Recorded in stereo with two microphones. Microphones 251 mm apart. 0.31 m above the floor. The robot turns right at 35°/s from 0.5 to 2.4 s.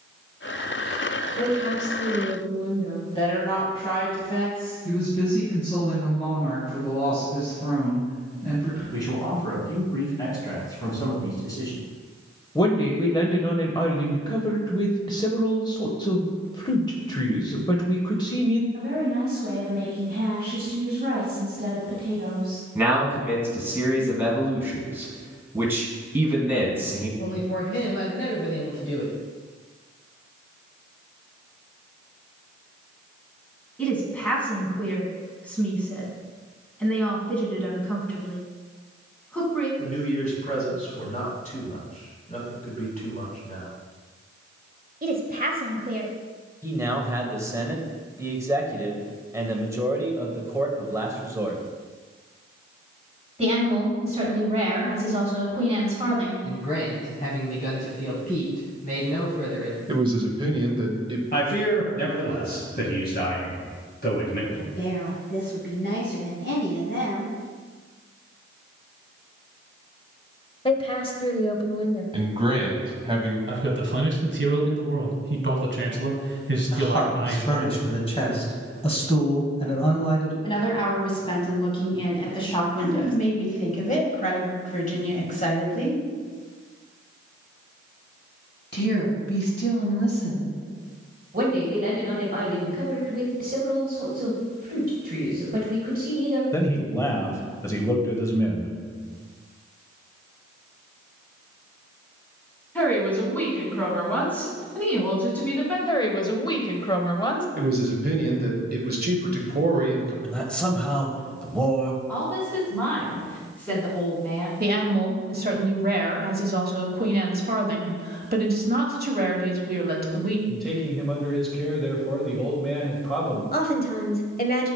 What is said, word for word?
Better not try to fence. He was busy consoling a monarch for the loss of his throne, and pre- We shall offer a few brief extracts from some of these decisions. One day we landed on an island covered with several sorts of fruit trees, but we could see neither. A very nice way of making hash is to use rice instead of potatoes. Now commenced a series of evolutions, which even then seemed. Only for him, I've never been able to do it. It is passing queer, Smee said, and they all fidgeted uncomfortably. Hook raised. The New Year's presents were not too much. Nothing could be too much now. It is passing queer. He now had the Senate, the executive, and a majority of the court of last resort. The animal is certainly rare, as is also Queen Anne's farthing. And Grant, having begun to feel piqued, made no further in. It was his opinion that it. I fear, nevertheless, that he is dying, though admittedly. A bear like this would be nicer than any of them. They passed through the open window. And Grant, having. I've got the finest material in the world. He told the Chancellor his steel iron knife. Furnished for the chest, a stool, and an unlighted. Another hour was spent in looking in at the shop windows. Made me think of it, cried Virginia excitedly. Dear, be still and listen. One day we landed on an island covered with several sorts of fruit trees, but we could see neither. Then he laughed as he looked at his men. Harry was a week in Cromer once, and he holds it to be the best. Harry was a week in Cromer once. It was his opinion that it was cheaper to quarry and. And that somehow the more. All this is mine, said the old man. The animal is certainly rare, as is also Queen Anne's farthing, but it is not such a rarity as we are led to believe. In taking him under his care, therefore, the old man had probably. Oftentimes, imagine.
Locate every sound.
1.4 s a woman speaking: 45° left, 2.5 m; by 3.0 s 80° left, 2.5 m
3.1 s a woman speaking: 20° left (ahead or behind), 1.8 m
4.8 s a woman speaking: 20° left (ahead or behind), 3.5 m
8.9 s a man speaking: 15° left (ahead or behind), 3.5 m
12.6 s a woman speaking: 15° left (ahead or behind), 0.9 m
18.7 s a woman speaking: 35° right (ahead or behind), 2 m
22.8 s a man speaking: 10° right (ahead or behind), 2.5 m
27.2 s a man speaking: 45° left (ahead or behind), 1.4 m
33.8 s a woman speaking: 5° left (ahead or behind), 2.5 m
39.8 s a man speaking: 30° left (ahead or behind), 3 m
45.0 s a woman speaking: 35° right (ahead or behind), 1.1 m
46.6 s a man speaking: 10° right (ahead or behind), 1.1 m
53.4 s a woman speaking: 25° right (ahead or behind), 2.5 m
56.4 s a man speaking: 35° left (ahead or behind), 1.7 m
59.9 s a man speaking: 20° right (ahead or behind), 0.9 m
61.3 s a man speaking: 40° left (ahead or behind), 1.8 m
64.5 s a woman speaking: 40° left (ahead or behind), 1.9 m
70.7 s a woman speaking: 20° left (ahead or behind), 0.9 m
72.1 s a man speaking: 20° right (ahead or behind), 2.0 m
73.5 s a man speaking: 45° right (ahead or behind), 1.8 m
76.7 s a man speaking: 25° left (ahead or behind), 1.8 m
80.4 s a woman speaking: 20° left (ahead or behind), 2 m
82.8 s a woman speaking: 30° left (ahead or behind), 2.0 m
88.7 s a woman speaking: 45° left (ahead or behind), 2.5 m
91.3 s a woman speaking: 35° right (ahead or behind), 2 m
96.5 s a man speaking: 10° left (ahead or behind), 1.1 m
102.8 s a woman speaking: 5° left (ahead or behind), 3 m
105.9 s a woman speaking: 15° left (ahead or behind), 1.1 m
107.5 s a man speaking: 35° right (ahead or behind), 1.4 m
110.2 s a man speaking: 5° left (ahead or behind), 1.2 m
112.1 s a woman speaking: 5° left (ahead or behind), 3 m
114.6 s a woman speaking: 35° right (ahead or behind), 1.3 m
120.5 s a man speaking: centre (ahead or behind), 1.7 m
123.5 s a woman speaking: 35° left (ahead or behind), 1.3 m